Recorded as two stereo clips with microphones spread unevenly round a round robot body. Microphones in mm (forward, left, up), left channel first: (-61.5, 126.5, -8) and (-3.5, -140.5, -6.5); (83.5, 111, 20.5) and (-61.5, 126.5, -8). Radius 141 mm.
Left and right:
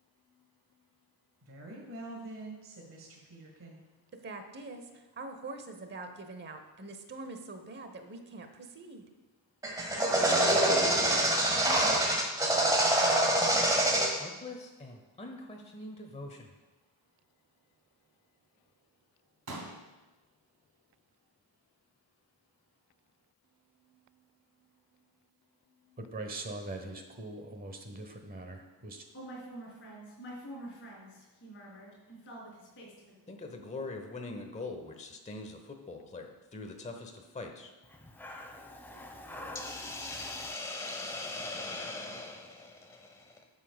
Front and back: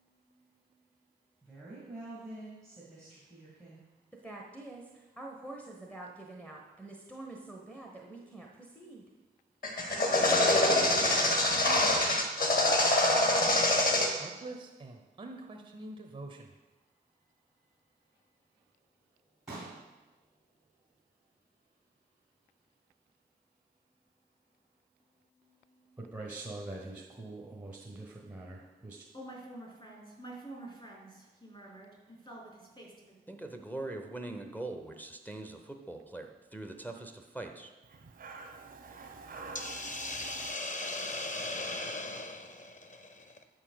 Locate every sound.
1.4 s a woman speaking: 105° right, 1.8 m
4.1 s a woman speaking: 100° right, 1.0 m
9.6 s a drill: straight ahead, 1.3 m
14.2 s a man speaking: 160° left, 1.0 m
19.5 s a pop: 105° right, 3.5 m
26.0 s a man speaking: 120° right, 1.1 m
29.1 s a woman speaking: 50° left, 4 m
33.3 s a man speaking: 80° left, 1.0 m
37.8 s breathing: 175° right, 1.1 m
39.5 s a hiss: 25° left, 0.8 m